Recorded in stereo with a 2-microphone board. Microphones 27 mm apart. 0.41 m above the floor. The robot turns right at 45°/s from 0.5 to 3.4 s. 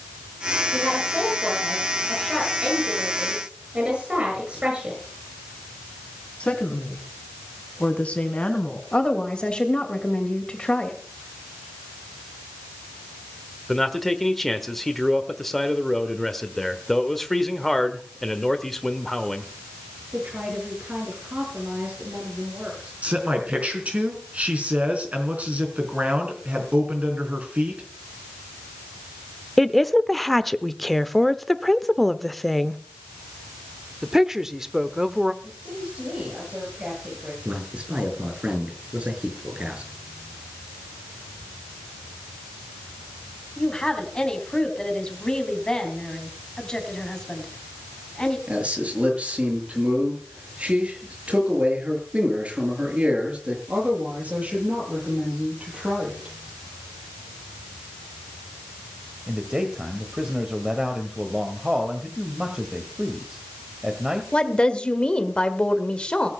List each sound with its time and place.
0.7 s a woman speaking: 70° left (ahead or behind), 7.5 m; by 5.0 s 50° right (ahead or behind), 7.5 m
6.4 s a woman speaking: 50° left (ahead or behind), 3 m
8.9 s a woman speaking: 35° left (ahead or behind), 2 m
13.7 s a man speaking: 10° left (ahead or behind), 1.2 m
20.1 s a woman speaking: 80° right, 5.5 m
23.0 s a man speaking: 55° right (ahead or behind), 4 m
29.6 s a woman speaking: centre (ahead or behind), 0.7 m
34.0 s a woman speaking: 20° right (ahead or behind), 0.9 m
35.4 s a woman speaking: 50° right (ahead or behind), 9 m
37.5 s a man speaking: 45° right (ahead or behind), 8 m
43.6 s a woman speaking: 25° left (ahead or behind), 3.5 m
48.5 s a man speaking: 55° right (ahead or behind), 6 m
53.7 s a woman speaking: 65° right (ahead or behind), 9.5 m
59.3 s a man speaking: 35° right (ahead or behind), 1.7 m
64.3 s a woman speaking: 40° left (ahead or behind), 1.7 m